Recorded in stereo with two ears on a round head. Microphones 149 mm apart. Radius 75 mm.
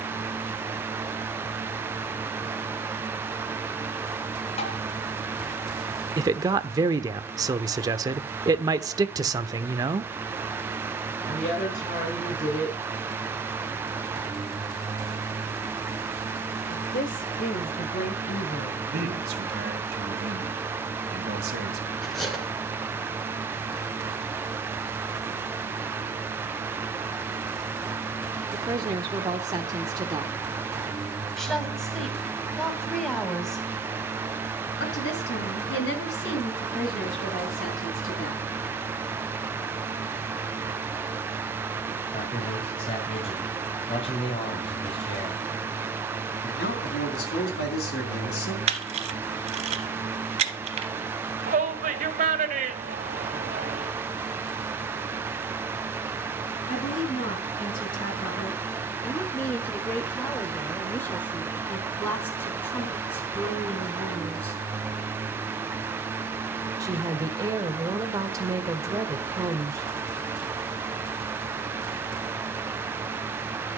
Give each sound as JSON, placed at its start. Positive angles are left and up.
{"t": 4.6, "sound": "tapping", "side_deg": 40, "distance_m": 1.8}
{"t": 6.2, "sound": "a man speaking", "side_deg": -25, "distance_m": 0.8}
{"t": 11.3, "sound": "a woman speaking", "side_deg": 50, "distance_m": 5.0}
{"t": 16.7, "sound": "a woman speaking", "side_deg": 55, "distance_m": 1.9}
{"t": 18.9, "sound": "a man speaking", "side_deg": -70, "distance_m": 2.5}
{"t": 22.0, "sound": "cutlery clinking", "side_deg": 0, "distance_m": 3.0}
{"t": 28.5, "sound": "a woman speaking", "side_deg": -25, "distance_m": 1.5}
{"t": 31.4, "sound": "a woman speaking", "side_deg": 5, "distance_m": 3.5}
{"t": 34.8, "sound": "a woman speaking", "side_deg": 75, "distance_m": 4.5}
{"t": 36.6, "sound": "a woman speaking", "side_deg": 55, "distance_m": 9.5}
{"t": 42.1, "sound": "a man speaking", "side_deg": 35, "distance_m": 3.0}
{"t": 46.4, "sound": "a man speaking", "side_deg": 70, "distance_m": 4.5}
{"t": 48.7, "sound": "a camera shutter", "side_deg": -45, "distance_m": 1.9}
{"t": 51.5, "sound": "a shout", "side_deg": -55, "distance_m": 2.0}
{"t": 56.7, "sound": "a woman speaking", "side_deg": 35, "distance_m": 5.5}
{"t": 59.0, "sound": "a woman speaking", "side_deg": 15, "distance_m": 1.3}
{"t": 61.7, "sound": "a woman speaking", "side_deg": 10, "distance_m": 4.0}
{"t": 66.8, "sound": "a woman speaking", "side_deg": -20, "distance_m": 1.8}